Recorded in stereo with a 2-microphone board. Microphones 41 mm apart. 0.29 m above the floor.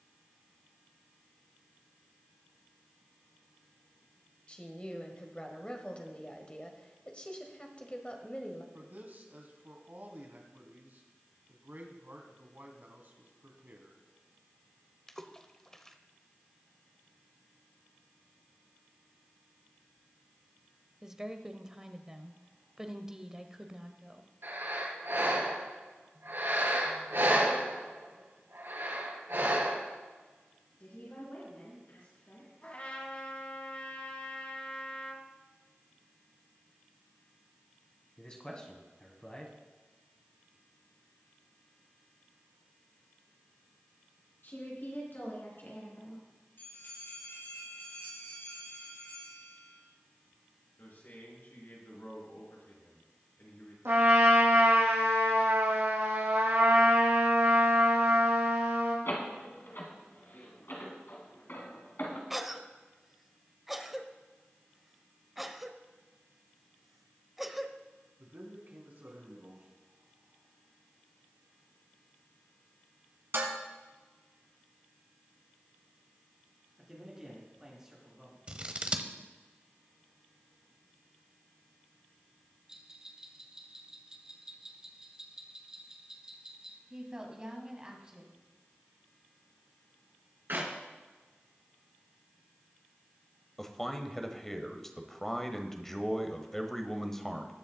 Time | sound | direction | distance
4.5 | a woman speaking | 25° left (ahead or behind) | 1.5 m
8.7 | a man speaking | 45° right (ahead or behind) | 2 m
15.1 | a splash | 10° left (ahead or behind) | 0.8 m
21.0 | a woman speaking | 15° right (ahead or behind) | 0.9 m
24.4 | breathing | 75° right (ahead or behind) | 5 m
30.8 | a woman speaking | 60° left (ahead or behind) | 4.5 m
32.6 | a trumpet | 40° left (ahead or behind) | 2 m
38.2 | a man speaking | 25° left (ahead or behind) | 1.7 m
44.4 | a woman speaking | 55° left (ahead or behind) | 4.5 m
46.6 | a bell | 60° left (ahead or behind) | 5 m
50.8 | a man speaking | 60° left (ahead or behind) | 5 m
53.9 | a trumpet | 85° right | 3 m
59.0 | a door slam | 55° left (ahead or behind) | 2 m
62.3 | a cough | 5° right (ahead or behind) | 0.9 m
68.2 | a man speaking | 55° right (ahead or behind) | 3.5 m
73.3 | dishes clattering | 65° right (ahead or behind) | 2 m
76.8 | a man speaking | 15° right (ahead or behind) | 4.5 m
78.5 | scissors | 25° right (ahead or behind) | 1.0 m
82.7 | a bell | 15° right (ahead or behind) | 1.7 m
86.9 | a woman speaking | 20° right (ahead or behind) | 2.5 m
90.5 | a clap | 65° right (ahead or behind) | 3 m
93.6 | a man speaking | 5° left (ahead or behind) | 1.1 m